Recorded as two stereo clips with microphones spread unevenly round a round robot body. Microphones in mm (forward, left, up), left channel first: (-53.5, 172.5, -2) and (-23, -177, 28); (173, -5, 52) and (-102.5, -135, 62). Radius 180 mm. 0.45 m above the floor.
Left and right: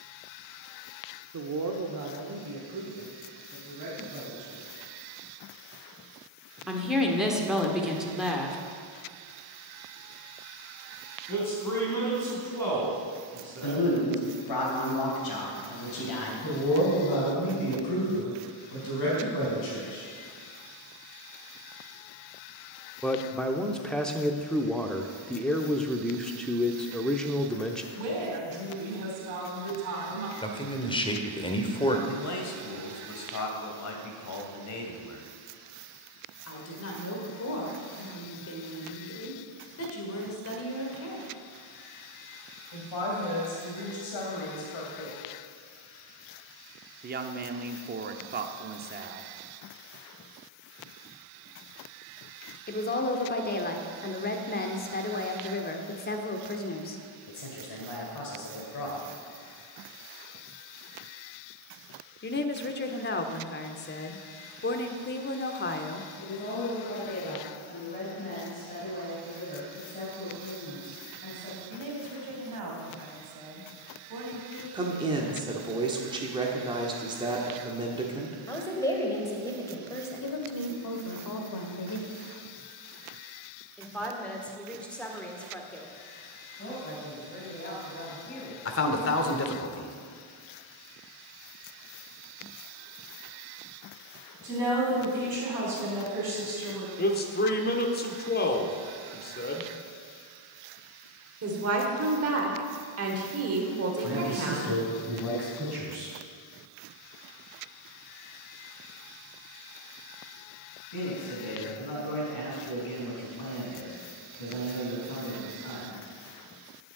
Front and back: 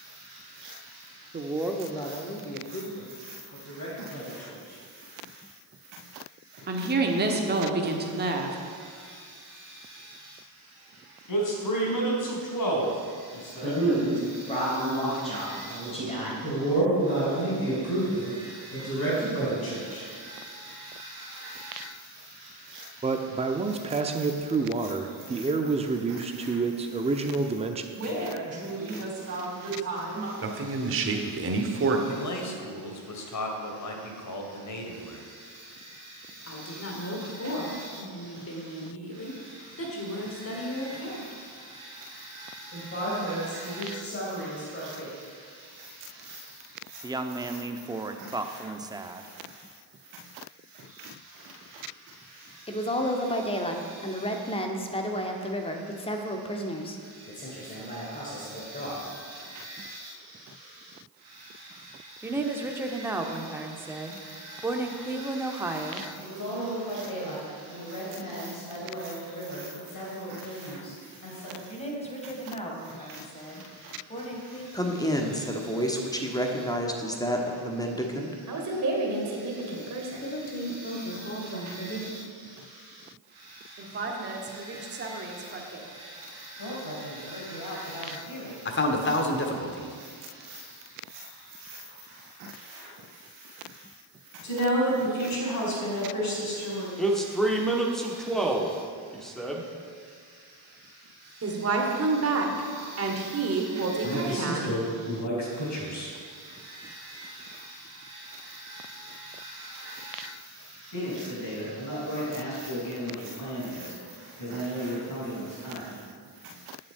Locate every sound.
1.3 s a man speaking: 105° right, 0.9 m; by 4.8 s 10° right, 3.5 m
6.7 s a woman speaking: straight behind, 1.5 m
11.3 s a man speaking: 10° left, 3.5 m
13.6 s a man speaking: 95° left, 3.5 m
16.4 s a man speaking: 75° left, 4.5 m
23.0 s a man speaking: 165° left, 0.7 m
27.9 s a woman speaking: 120° right, 3 m
30.4 s a man speaking: 165° left, 1.4 m
32.1 s a man speaking: 55° left, 1.9 m
36.5 s a woman speaking: 60° left, 1.7 m
42.7 s a woman speaking: 80° left, 3 m
47.0 s a woman speaking: 95° right, 0.8 m
52.7 s a woman speaking: 80° left, 1.0 m
57.3 s a man speaking: 90° left, 1.6 m
62.2 s a woman speaking: 125° left, 0.9 m
66.2 s a woman speaking: 30° left, 3 m
71.7 s a woman speaking: 45° right, 3 m
74.7 s a woman speaking: 20° right, 1.3 m
78.5 s a woman speaking: 175° left, 2 m
80.2 s a woman speaking: 80° left, 1.4 m
83.8 s a woman speaking: 175° left, 1.5 m
86.6 s a man speaking: 30° left, 3.5 m
88.7 s a man speaking: 65° left, 1.1 m
94.4 s a woman speaking: straight ahead, 4.5 m
97.0 s a man speaking: 110° left, 1.2 m
101.4 s a woman speaking: 125° right, 2 m
104.0 s a man speaking: straight ahead, 4 m
110.9 s a man speaking: 65° left, 4.5 m